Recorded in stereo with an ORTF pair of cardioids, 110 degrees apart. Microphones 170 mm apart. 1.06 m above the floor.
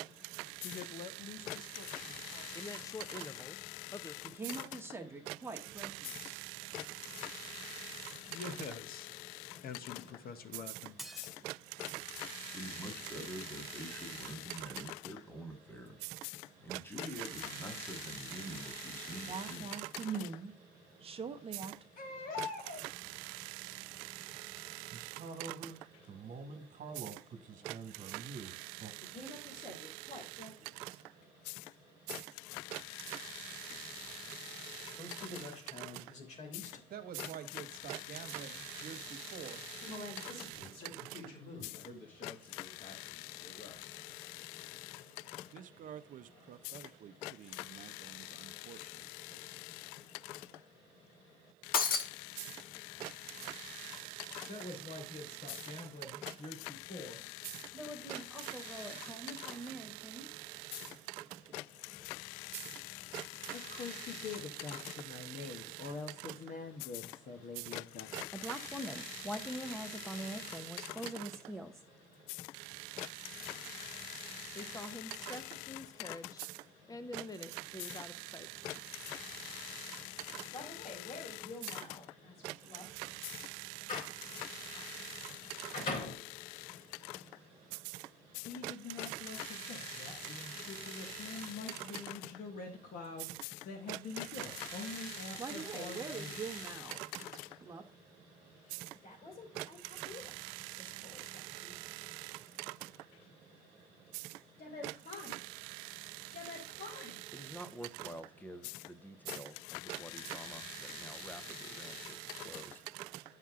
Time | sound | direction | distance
0.6 | a woman speaking | 50° left | 0.6 m
2.5 | a man speaking | 20° left | 0.6 m
4.2 | a woman speaking | 15° right | 1.2 m
8.3 | a man speaking | 60° left | 1.0 m
11.0 | dishes clattering | straight ahead | 0.7 m
12.5 | a man speaking | 15° left | 1.8 m
19.3 | a woman speaking | 35° right | 1.0 m
22.0 | a baby crying | 60° left | 3.5 m
24.9 | a man speaking | 50° right | 1.7 m
29.0 | a woman speaking | 55° left | 3 m
35.0 | a man speaking | 45° left | 2.5 m
36.9 | a woman speaking | 60° right | 1.3 m
39.8 | a man speaking | 70° left | 4.5 m
41.7 | a man speaking | 50° left | 1.9 m
45.5 | a man speaking | 50° right | 0.6 m
51.7 | breaking glass | 60° left | 1.3 m
54.5 | a woman speaking | 45° left | 3.5 m
57.7 | a woman speaking | 5° left | 1.6 m
63.5 | a woman speaking | 50° left | 1.1 m
68.3 | a woman speaking | straight ahead | 0.7 m
74.5 | a woman speaking | 20° left | 0.9 m
80.5 | a woman speaking | 65° left | 3.5 m
83.9 | a door slam | 55° left | 3.5 m
88.5 | a man speaking | 60° left | 1.7 m
95.4 | a woman speaking | 20° right | 1.1 m
98.9 | a woman speaking | 55° left | 3.5 m
104.6 | a woman speaking | 65° left | 4 m
107.3 | a man speaking | 10° left | 0.8 m